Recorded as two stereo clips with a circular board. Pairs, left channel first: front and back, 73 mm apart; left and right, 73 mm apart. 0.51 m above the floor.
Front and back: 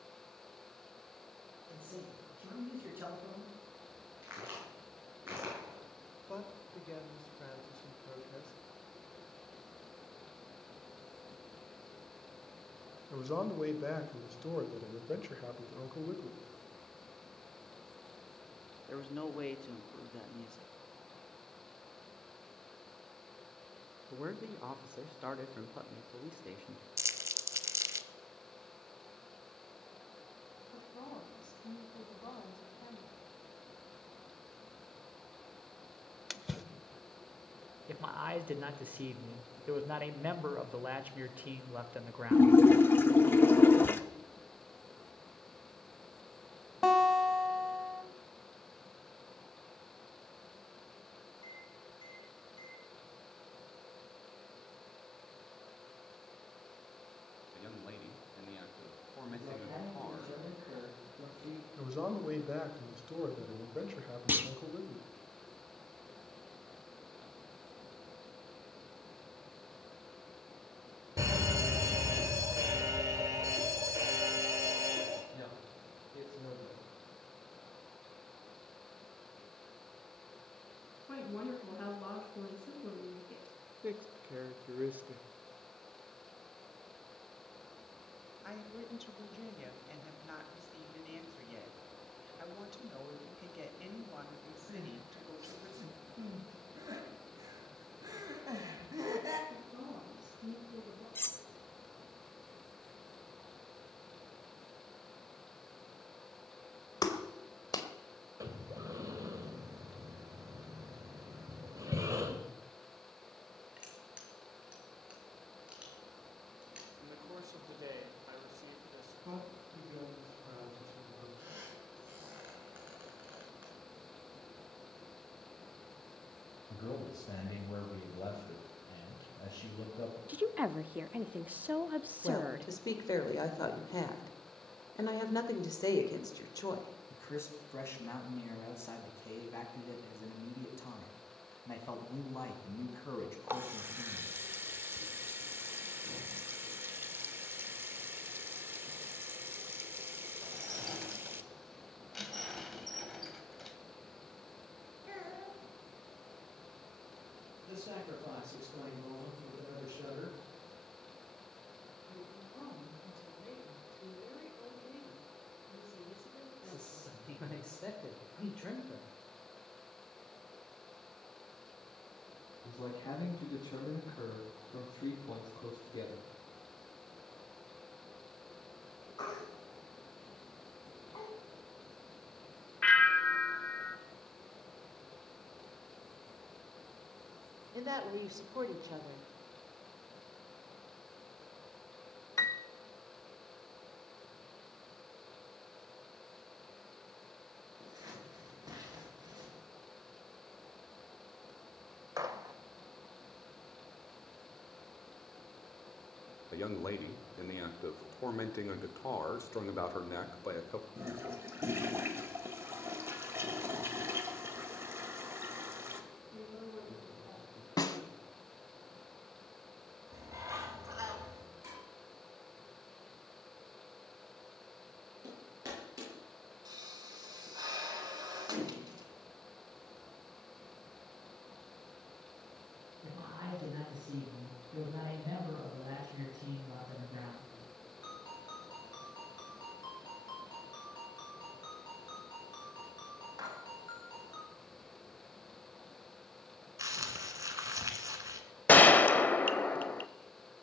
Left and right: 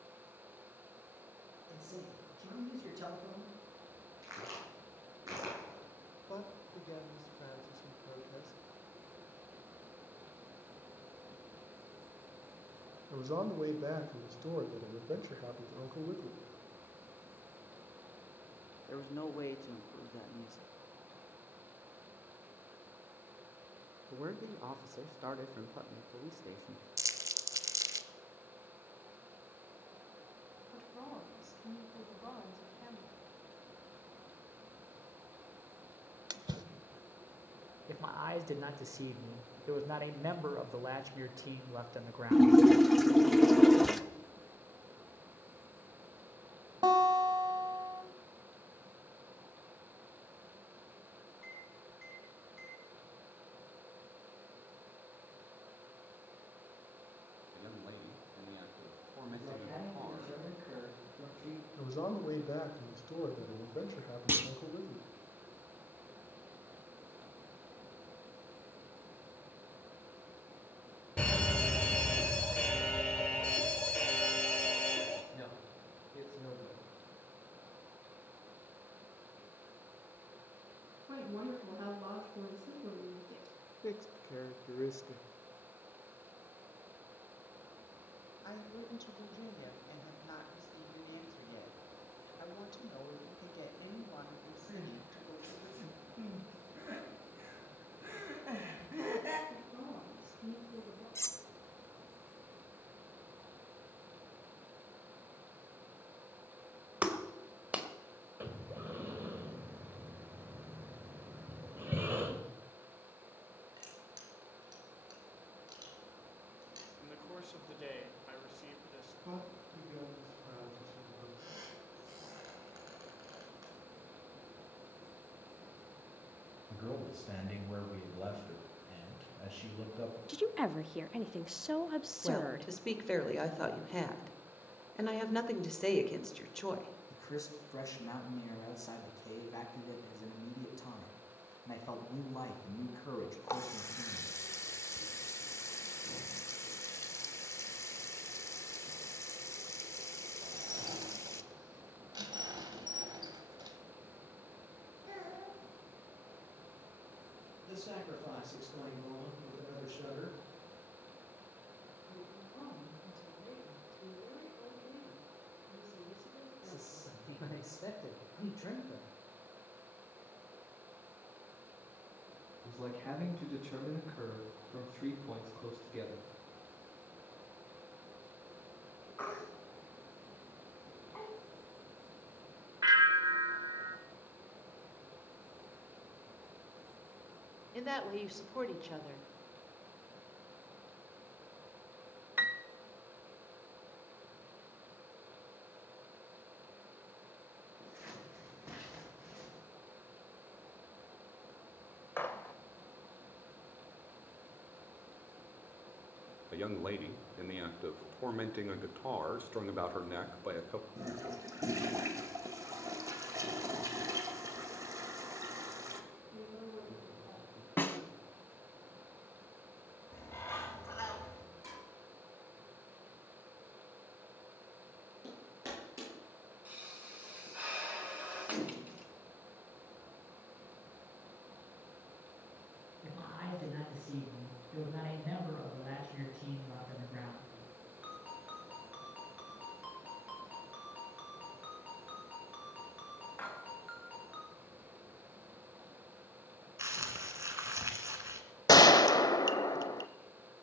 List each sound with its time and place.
1.7 s a man speaking: 115° right, 6.5 m; by 3.5 s 120° right, 6 m
4.2 s a crack: 120° right, 8.5 m
6.3 s a man speaking: 80° left, 1.9 m
13.1 s a man speaking: 90° right, 1.7 m
18.9 s a man speaking: 80° left, 1.1 m
24.1 s a man speaking: 105° right, 1.2 m
27.0 s crumpling: 130° right, 0.8 m
30.7 s a woman speaking: straight ahead, 3 m
36.3 s a splash: 90° right, 0.7 m
37.9 s a man speaking: 115° right, 1.4 m
42.3 s a splash: 5° left, 0.9 m
46.8 s a guitar: 95° right, 1.8 m
51.4 s a microwave: 5° right, 5 m
57.5 s a man speaking: 70° right, 2.5 m
59.3 s a man speaking: 150° right, 7 m
61.8 s a man speaking: 100° left, 2.5 m
64.3 s a clunk: 130° right, 0.8 m
71.2 s a fire alarm: 160° left, 2.5 m
75.3 s a man speaking: 20° left, 3.5 m
81.1 s a woman speaking: 75° right, 5 m
83.8 s a man speaking: 120° left, 1.1 m
88.4 s a woman speaking: 95° left, 2.5 m
94.7 s crying: 145° right, 2.5 m
99.5 s a woman speaking: 160° right, 8 m
101.2 s cutlery clinking: 55° left, 0.6 m
107.0 s a clap: 20° right, 1.8 m
108.4 s breathing: 145° right, 2.5 m
113.8 s crushing: 105° right, 4.5 m
117.0 s a man speaking: straight behind, 2 m
119.2 s a man speaking: 135° right, 5 m
121.4 s a squeak: 120° right, 5.5 m
126.7 s a man speaking: 5° right, 3 m
130.3 s a woman speaking: 165° right, 0.7 m
132.2 s a woman speaking: 10° left, 1.8 m
137.1 s a man speaking: 55° left, 3.5 m
143.5 s a running tap: 130° left, 1.0 m
150.4 s dishes clattering: 85° right, 1.7 m
155.1 s a child speaking: 115° right, 4 m
157.6 s a man speaking: 130° right, 9.5 m
162.1 s a woman speaking: 60° left, 5.5 m
166.6 s a man speaking: 75° left, 2 m
172.6 s a man speaking: 5° left, 4.5 m
179.2 s a baby crying: 20° left, 4 m
182.8 s a bell: 70° right, 0.8 m
187.7 s a woman speaking: 175° left, 1.8 m
192.4 s a piano: 35° right, 1.0 m
197.8 s scissors: 145° right, 7 m
202.2 s a gunshot: 150° left, 1.3 m
206.5 s a man speaking: 35° right, 1.5 m
211.0 s a toilet flushing: 130° right, 1.8 m
216.3 s a woman speaking: 85° right, 6.5 m
217.8 s a snare drum: 30° left, 1.2 m
220.1 s a bird: 140° left, 3 m
221.6 s dishes clattering: 130° right, 7 m
225.2 s hammering: 135° right, 8.5 m
226.7 s a pop: 160° right, 3.5 m
233.0 s a man speaking: 160° right, 8 m
238.0 s a ringtone: 20° right, 5.5 m
243.4 s a gunshot: 155° left, 3 m
246.8 s crumpling: 135° right, 1.8 m
248.7 s a gunshot: 65° left, 0.8 m